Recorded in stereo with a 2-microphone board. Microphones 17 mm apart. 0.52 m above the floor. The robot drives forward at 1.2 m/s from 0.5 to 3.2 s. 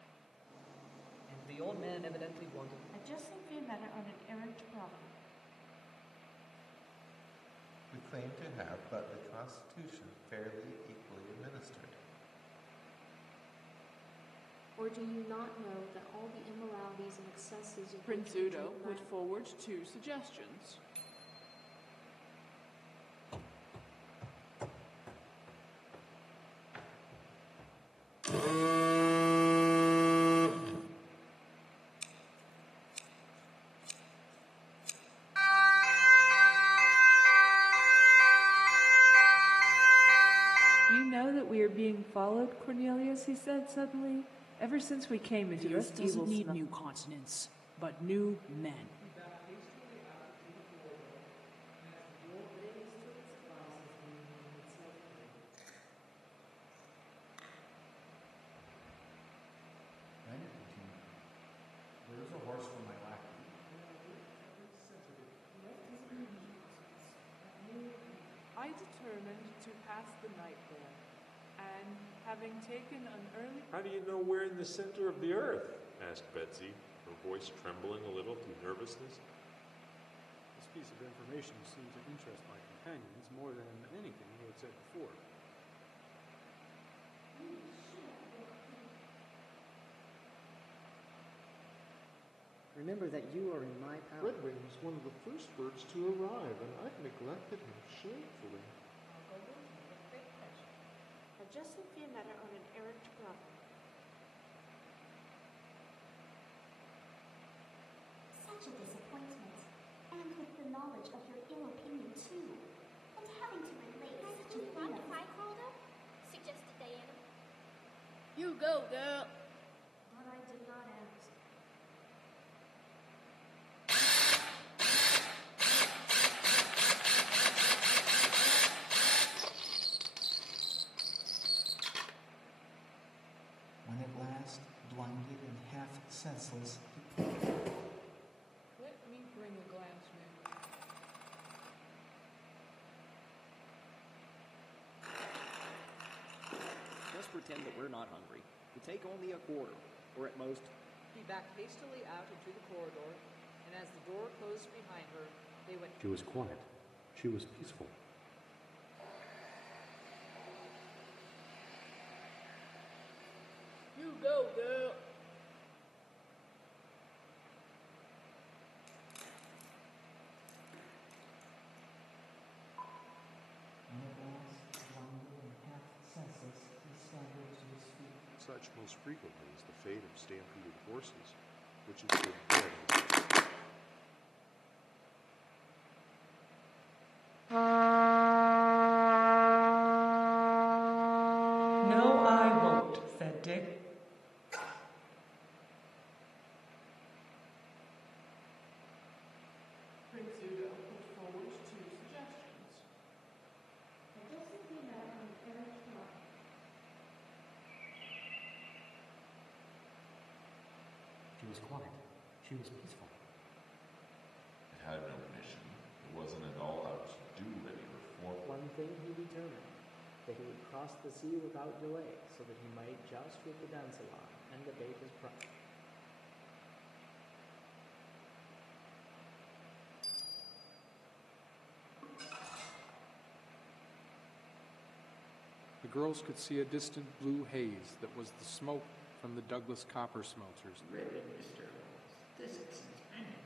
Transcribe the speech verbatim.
And the old man evidently wanted... I just think we met her on an errand problem. We claim to have but the Constitution fairly equally administered. Or do you not know that all the immoralities and excesses of Prince Udo put forward two suggestions. We are being followed, Cornelius, he said suddenly. Ever since we came into this evil... doesn't need new continents, but new men. There's a horse for my lackey. I determined to pass the night there. And having taken an early... How do you know we're in the center of the earth? Asked Betsy, her voice trembling a little through nervousness. This piece of information seemed to interest my companions more than anything you had said before. Remember that you are in my power. Redwing was one of the first birds to arrive, and I've neglected him shamefully. Just think we met her on an errand problem. Such a disappointment. And with the knowledge of your ill opinion, too. And having to relate such a thing of... I called her? Suggested Diana. You go, girl. But I did not ask. Blinded and half senseless. Let me bring a glass, man. Just pretend that we're not hungry. We take only a quarter, or at most. He backed hastily out into the corridor, and as the door closed behind her, they went... She was quiet. She was peaceful. You go, girl. Such most frequently is the fate of stampeded horses, which has been dead. No, I won't, said Dick. Prince Udo put forward two suggestions. I just think we met on an errand problem. She was quiet. She was peaceful. It had no mission. It wasn't at all out to do any reform. One thing he determined, that he would cross the sea without delay, so that he might joust with the Dancelon and debate his price. The girls could see a distant blue haze that was the smoke from the Douglas copper smelters. Reverend Mister This is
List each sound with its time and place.
1.3 s a man speaking: 25° left (ahead or behind), 3.5 m; by 2.8 s 45° left (ahead or behind), 2 m
2.9 s a woman speaking: 40° left (ahead or behind), 3.5 m
7.9 s a man speaking: 25° right (ahead or behind), 3 m
14.8 s a woman speaking: centre (ahead or behind), 1.4 m
18.1 s a woman speaking: 5° left (ahead or behind), 0.9 m
20.9 s a bicycle bell: 55° left (ahead or behind), 3.5 m
23.3 s running footsteps: 10° left (ahead or behind), 0.6 m; by 28.1 s 75° right (ahead or behind), 4.5 m
28.2 s a phone buzzing: 45° left (ahead or behind), 1.0 m
32.0 s scissors: 40° left (ahead or behind), 1.6 m
35.4 s a siren: 10° right (ahead or behind), 9 m; by 40.8 s 5° left (ahead or behind), 6.5 m
40.9 s a woman speaking: 30° right (ahead or behind), 0.7 m
45.5 s a woman speaking: 25° left (ahead or behind), 0.8 m
49.0 s a woman speaking: 60° left (ahead or behind), 9 m
52.5 s a woman speaking: 5° right (ahead or behind), 9.5 m
55.5 s chewing: 65° right (ahead or behind), 4 m
60.2 s a man speaking: 10° left (ahead or behind), 3.5 m
63.7 s a man speaking: 65° right (ahead or behind), 6.5 m
65.5 s a woman speaking: 65° right (ahead or behind), 8 m
68.6 s a woman speaking: 30° left (ahead or behind), 1.5 m
73.7 s a man speaking: 15° left (ahead or behind), 1.5 m
80.6 s a man speaking: 35° left (ahead or behind), 1.2 m
87.3 s a woman speaking: 55° right (ahead or behind), 8.5 m
92.8 s a man speaking: 10° right (ahead or behind), 1.1 m
94.2 s a man speaking: 20° left (ahead or behind), 1.2 m
99.1 s a woman speaking: 70° left (ahead or behind), 2.5 m
101.4 s a woman speaking: 35° left (ahead or behind), 1.7 m
108.3 s a woman speaking: 70° right (ahead or behind), 3.5 m
114.2 s a woman speaking: 20° right (ahead or behind), 2 m
118.4 s a child speaking: 25° right (ahead or behind), 0.8 m
120.1 s a woman speaking: 10° left (ahead or behind), 5 m
123.9 s a drill: 65° left (ahead or behind), 2 m
129.4 s cutlery clinking: 40° right (ahead or behind), 0.6 m
133.8 s a man speaking: 15° left (ahead or behind), 2.5 m
137.1 s crumpling: centre (ahead or behind), 4 m
138.8 s a woman speaking: 25° right (ahead or behind), 1.9 m
140.4 s a dropped coin: 80° left, 1.1 m
145.0 s crumpling: 25° left (ahead or behind), 5.5 m
147.1 s a man speaking: 5° right (ahead or behind), 0.7 m
151.1 s a woman speaking: 45° right (ahead or behind), 1.3 m
156.0 s a man speaking: 30° right (ahead or behind), 1.1 m
158.9 s a running tap: 70° left (ahead or behind), 6.5 m
164.0 s a child speaking: 75° left (ahead or behind), 0.8 m
168.9 s a crack: 5° left (ahead or behind), 5.5 m
173.9 s a man speaking: 45° right (ahead or behind), 3.5 m
178.4 s a man speaking: 40° left (ahead or behind), 0.9 m
182.1 s a clap: 30° left (ahead or behind), 0.6 m
187.5 s a trumpet: 5° left (ahead or behind), 0.8 m
191.8 s a woman speaking: 40° right (ahead or behind), 3 m
194.5 s a splash: 55° right (ahead or behind), 5 m
200.1 s a woman speaking: 25° right (ahead or behind), 3.5 m
204.2 s a woman speaking: 50° left (ahead or behind), 7.5 m
207.7 s a bird: 45° left (ahead or behind), 1.4 m
211.4 s a man speaking: 40° left (ahead or behind), 3.5 m
214.7 s a man speaking: 50° left (ahead or behind), 3.5 m
218.4 s a man speaking: 50° left (ahead or behind), 1.3 m
225.4 s a finger snap: 5° left (ahead or behind), 2 m
230.0 s a bell: 35° left (ahead or behind), 2.5 m
232.0 s crumpling: 35° right (ahead or behind), 6 m
235.8 s a man speaking: 15° left (ahead or behind), 0.6 m
240.8 s a man speaking: centre (ahead or behind), 7 m